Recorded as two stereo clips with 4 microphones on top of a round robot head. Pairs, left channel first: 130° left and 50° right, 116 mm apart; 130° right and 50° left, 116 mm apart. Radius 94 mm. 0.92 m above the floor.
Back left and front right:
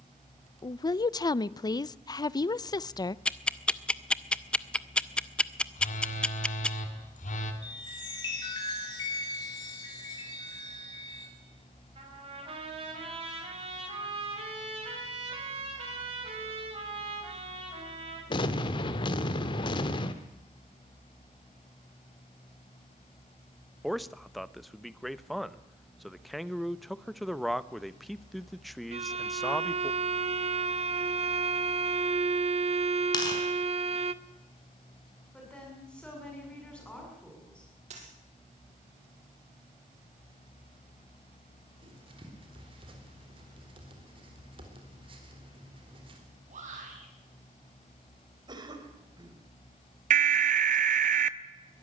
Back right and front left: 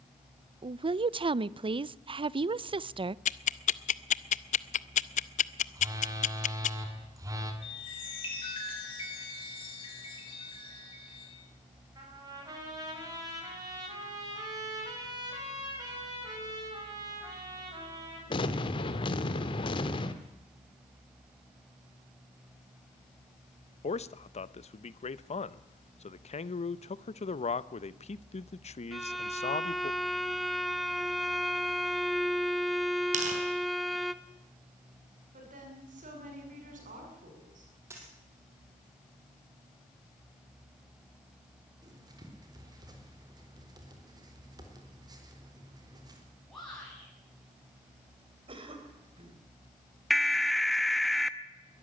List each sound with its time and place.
0.6 s a woman speaking: 80° left, 0.6 m
3.2 s ticking: 150° right, 0.6 m
5.8 s a phone buzzing: 115° left, 2.5 m
7.6 s a chime: straight behind, 8 m
11.9 s a trumpet: 10° right, 6.5 m
18.3 s an explosion: straight behind, 1.2 m
23.8 s a man speaking: 140° right, 0.9 m
28.9 s a violin: 40° right, 1.1 m
33.1 s tearing paper: 70° left, 4 m
35.3 s a woman speaking: 50° left, 7.5 m
37.9 s a dropped coin: 20° right, 4 m
41.8 s writing: 5° right, 4 m
46.5 s a shout: 45° right, 10 m
48.5 s a cough: 5° left, 4 m
50.1 s an alarm: 40° right, 0.8 m